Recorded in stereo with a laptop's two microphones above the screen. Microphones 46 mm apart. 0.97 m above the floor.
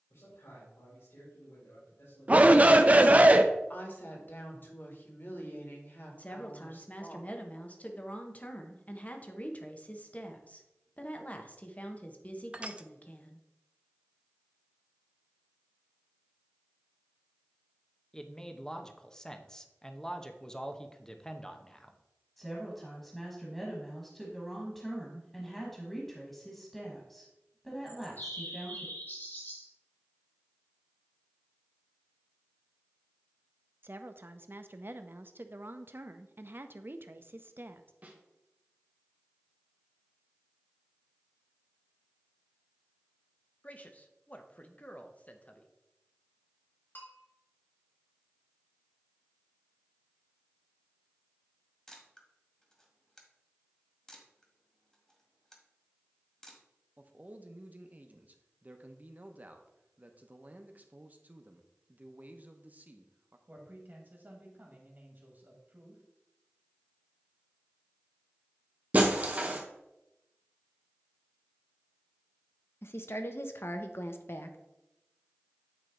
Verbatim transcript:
I sat down to a humiliating half Several hour's times Master talk. Meadow Mouse took the wrong turn and had to retrace his steps. But at last he found his busy cousin again. It made logical sense, and logic was all he could depend on now. Several times Master Meadow Mouse took the wrong turn and had to retrace his steps. But at last he found his Several times Master Meadow Mouse took the wrong turn and had to retrace his steps. Gracious, what a pretty girl, said Tubby. Of all denuding agents, there can be no doubt that to the land exposed to them, the waves of the sea are for pretenses unbecoming in angels of truth. As he started his car, he glanced back.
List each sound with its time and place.
0.1 s a man speaking: 85° left, 4 m
2.3 s a shout: 35° right (ahead or behind), 0.5 m
3.7 s a woman speaking: 45° left (ahead or behind), 2.0 m
6.2 s a woman speaking: 30° left (ahead or behind), 1.1 m
12.5 s crushing: 30° right (ahead or behind), 0.5 m
18.1 s a man speaking: 10° left (ahead or behind), 0.8 m
22.4 s a woman speaking: 5° left (ahead or behind), 1.2 m
27.9 s a bird: 50° left (ahead or behind), 2 m
33.8 s a woman speaking: 55° right (ahead or behind), 0.7 m
38.0 s a snare drum: 40° right (ahead or behind), 1.3 m
43.6 s a man speaking: 35° left (ahead or behind), 0.7 m
47.0 s a bell: 50° left (ahead or behind), 1.4 m
51.9 s a camera shutter: 10° left (ahead or behind), 1.8 m
57.0 s a man speaking: 35° right (ahead or behind), 0.7 m
63.5 s a man speaking: 45° right (ahead or behind), 1.2 m
68.9 s breaking glass: 35° right (ahead or behind), 1.4 m
72.8 s a woman speaking: 60° left (ahead or behind), 0.6 m